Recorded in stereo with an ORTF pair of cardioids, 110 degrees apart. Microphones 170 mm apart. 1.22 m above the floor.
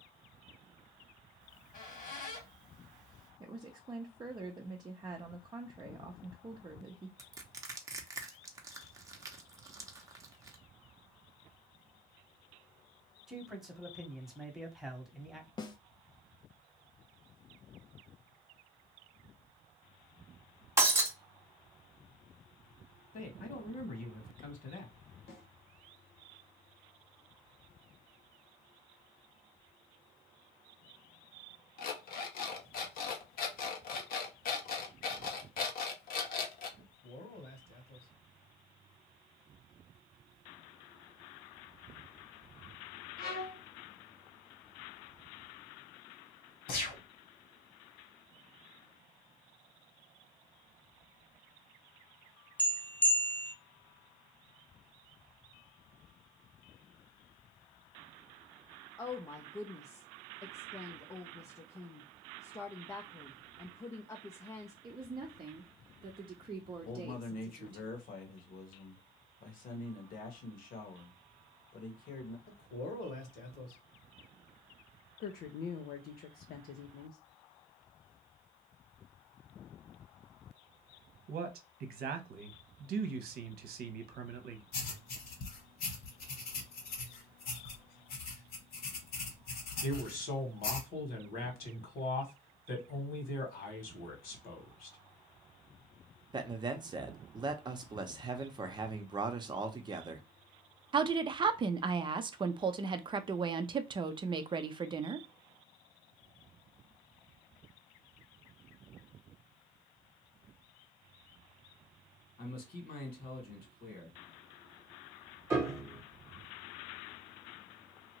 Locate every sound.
1.4 s a squeak: 55° left, 1.4 m
3.4 s a woman speaking: 25° right, 0.7 m
7.2 s crushing: 20° right, 0.8 m
13.3 s a man speaking: straight ahead, 1.2 m
15.6 s a snare drum: 25° left, 0.6 m
20.8 s breaking glass: 15° right, 1.2 m
23.1 s a man speaking: 50° left, 1.5 m
25.3 s a snare drum: 70° left, 1.6 m
31.8 s an alarm clock: 65° left, 0.9 m
36.8 s a man speaking: 70° left, 1.8 m
43.2 s a violin: 65° left, 1.7 m
46.7 s a gunshot: 65° left, 1.8 m
52.6 s a bell: 10° left, 0.7 m
59.0 s a woman speaking: 20° left, 0.5 m
64.8 s a woman speaking: 30° right, 0.7 m
66.8 s a man speaking: 55° left, 1.3 m
72.5 s a man speaking: 65° left, 1.5 m
75.2 s a woman speaking: 60° left, 0.6 m
81.3 s a man speaking: 65° right, 0.9 m
84.7 s writing: 70° left, 1.9 m
89.8 s a man speaking: 60° left, 1.7 m
96.3 s a man speaking: 25° right, 0.8 m
100.9 s a woman speaking: 30° right, 0.5 m
112.4 s a man speaking: 65° left, 1.8 m
115.5 s a piano: 15° right, 1.0 m